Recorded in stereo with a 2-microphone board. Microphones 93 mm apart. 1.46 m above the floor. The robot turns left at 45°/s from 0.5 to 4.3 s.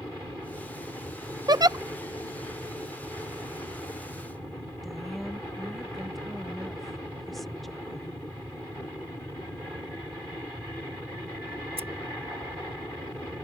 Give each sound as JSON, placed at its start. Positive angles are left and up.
{"t": 1.5, "sound": "a giggle", "side_deg": -45}
{"t": 4.8, "sound": "a woman speaking", "side_deg": 0}
{"t": 11.8, "sound": "scissors", "side_deg": -80}